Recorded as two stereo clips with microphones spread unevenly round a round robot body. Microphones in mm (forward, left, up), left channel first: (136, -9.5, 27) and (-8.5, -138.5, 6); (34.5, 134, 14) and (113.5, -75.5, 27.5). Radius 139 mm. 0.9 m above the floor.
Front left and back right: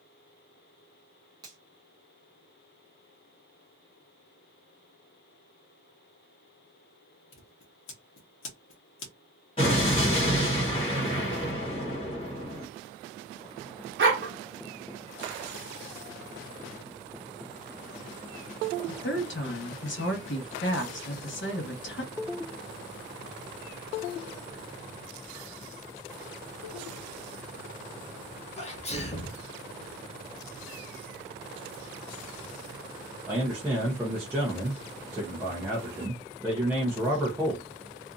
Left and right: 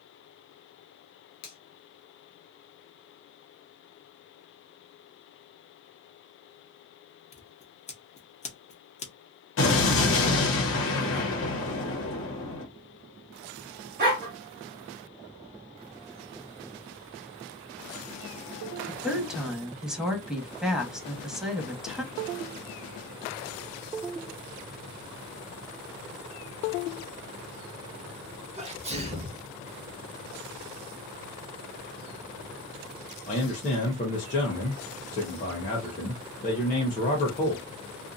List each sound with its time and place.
1.4 s a finger snap: 155° left, 0.6 m
7.3 s scissors: 55° left, 1.0 m
9.6 s an explosion: 110° left, 1.0 m
14.0 s a dog barking: 125° right, 1.0 m
18.9 s a woman speaking: 20° left, 1.1 m
28.6 s a sneeze: 10° right, 1.1 m
33.3 s a man speaking: 150° left, 0.6 m